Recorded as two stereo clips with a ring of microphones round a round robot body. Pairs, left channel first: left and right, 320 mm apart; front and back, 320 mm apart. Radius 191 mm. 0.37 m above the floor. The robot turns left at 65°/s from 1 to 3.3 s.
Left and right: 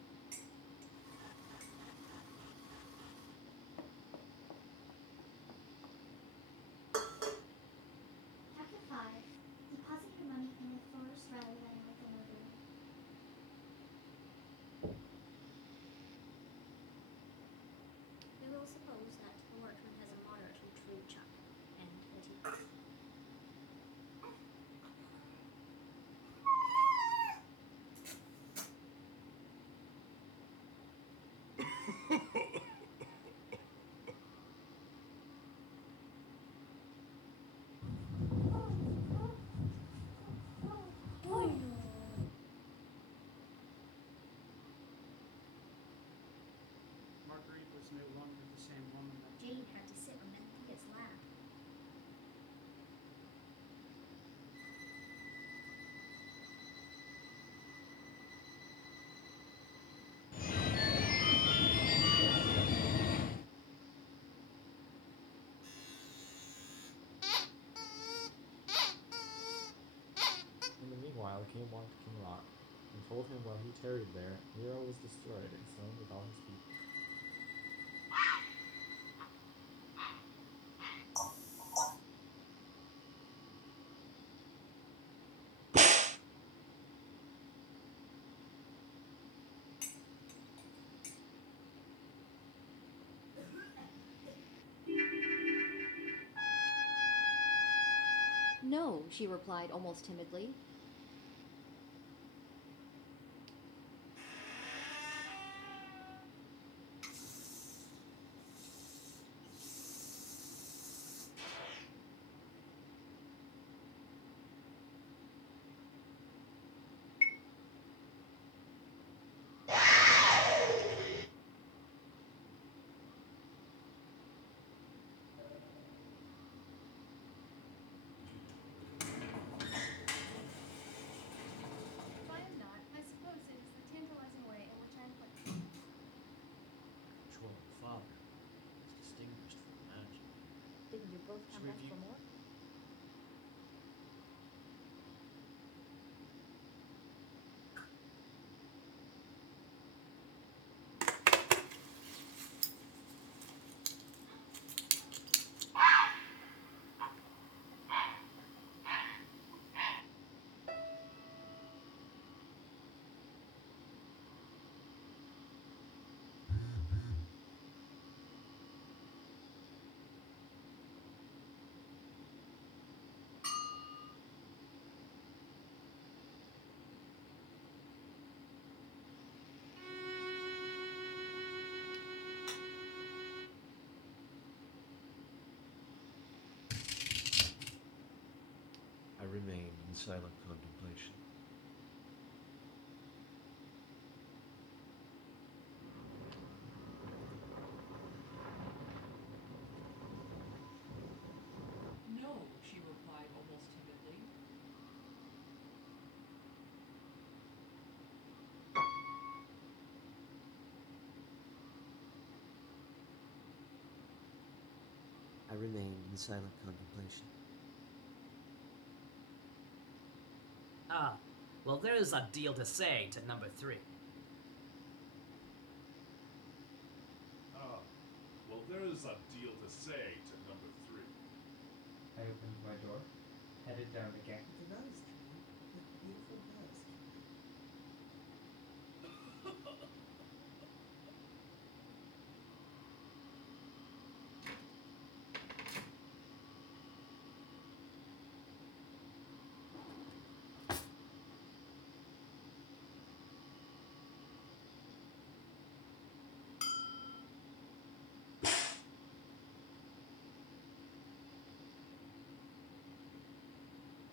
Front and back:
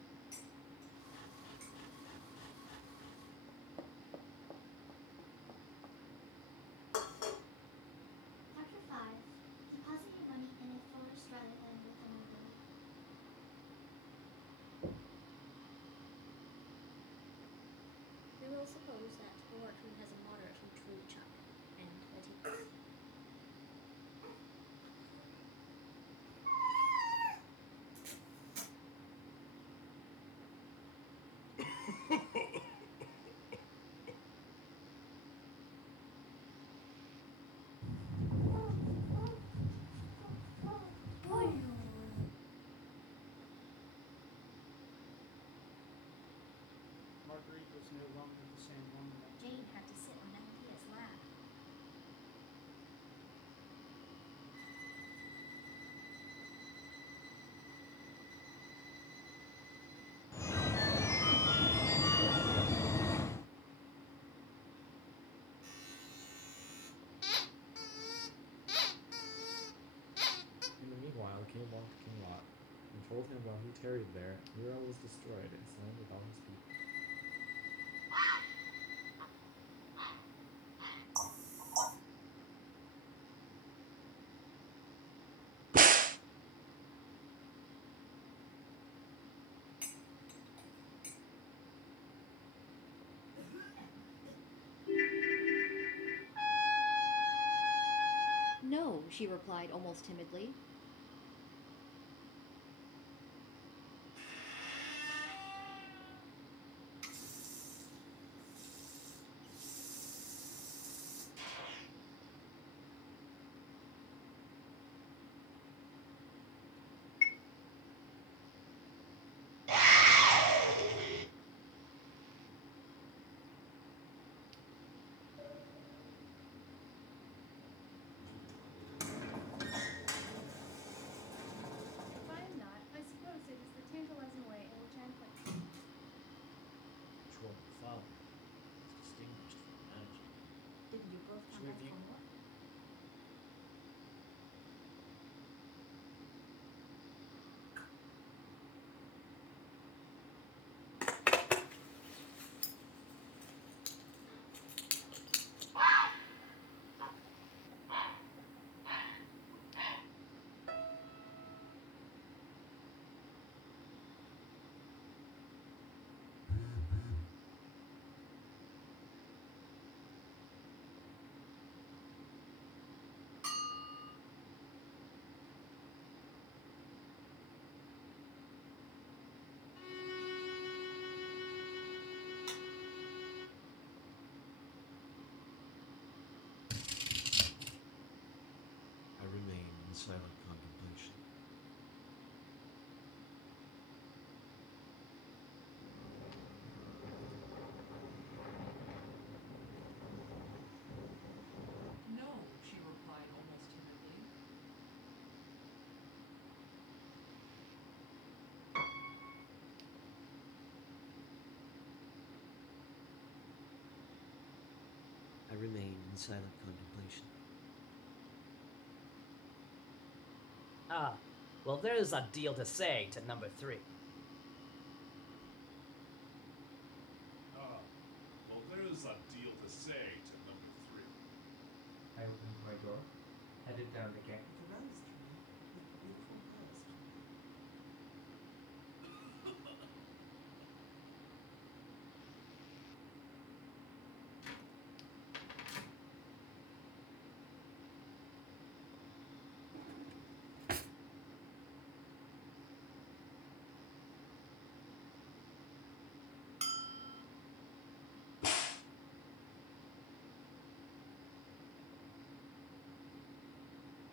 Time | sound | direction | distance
0.3 | cutlery clinking | 80° right | 1.7 m
3.5 | knocking | 105° left | 1.9 m
6.9 | dishes clattering | 40° right | 1.4 m
8.5 | a woman speaking | 175° right | 5 m
14.8 | knocking | 125° right | 1.9 m
18.4 | a woman speaking | 125° left | 2.5 m
22.4 | a baby crying | 120° right | 1.5 m
27.9 | tape being pulled | 155° right | 5.5 m
31.6 | a cough | 50° right | 1.4 m
37.8 | a bird | 170° right | 4 m
41.2 | a child speaking | 15° left | 1.9 m
47.2 | a man speaking | 70° right | 2 m
49.4 | a woman speaking | 45° right | 2.5 m
54.5 | a violin | 165° right | 6.5 m
60.3 | a phone ringing | 70° left | 0.5 m
65.6 | a buzzer | 165° right | 6.5 m
67.2 | a squeak | 60° left | 1.1 m
70.8 | a man speaking | 150° right | 1.1 m
76.7 | a violin | 60° left | 3 m
78.1 | a bird | 105° left | 0.9 m
81.2 | knocking | 170° left | 1.9 m
85.7 | a crack | 140° right | 0.5 m
89.8 | cutlery clinking | 95° left | 2.5 m
93.3 | a cough | 140° right | 2.5 m
94.9 | a ringtone | 50° right | 1.8 m
96.3 | a trumpet | 175° left | 5 m
98.6 | a woman speaking | 35° left | 0.8 m
104.2 | a squeak | 175° right | 4.5 m
107.0 | a running tap | straight behind | 3 m
111.4 | a gunshot | 175° left | 7 m
117.2 | a chime | 25° left | 0.9 m
119.7 | a scream | 170° right | 2 m
125.4 | a sliding door | 100° left | 2 m
132.1 | a woman speaking | 90° right | 2 m
135.4 | a splash | 160° left | 5.5 m
137.0 | a man speaking | 60° right | 2 m
140.9 | a woman speaking | 175° right | 1.5 m
147.8 | a whoosh | 170° left | 4 m
151.0 | a zipper | 85° right | 1.0 m
155.8 | a bird | 105° right | 1.0 m
160.7 | a piano | 145° right | 1.1 m
166.5 | a phone buzzing | 45° left | 2.5 m
173.4 | a bell | 175° left | 7.5 m
179.8 | a violin | 50° right | 1.3 m
182.5 | a clap | straight behind | 5 m
186.7 | scissors | 105° left | 2.5 m
189.2 | a man speaking | 5° left | 1.6 m
195.8 | snoring | 55° right | 2 m
202.1 | a woman speaking | 160° right | 4.5 m
208.8 | a piano | 150° right | 2.5 m
215.5 | a man speaking | 20° right | 0.9 m
220.9 | a man speaking | 85° right | 1.1 m
225.4 | a whoosh | 145° left | 3 m
227.5 | a man speaking | 175° left | 6.5 m
232.2 | a man speaking | 165° right | 3 m
234.5 | a woman speaking | 160° left | 5 m
239.0 | a cough | 165° right | 6 m
244.4 | a cupboard door | 35° right | 2 m
249.7 | a drawer | 155° left | 0.7 m
256.6 | a bell | 130° left | 0.6 m
258.4 | a crack | 35° left | 1.9 m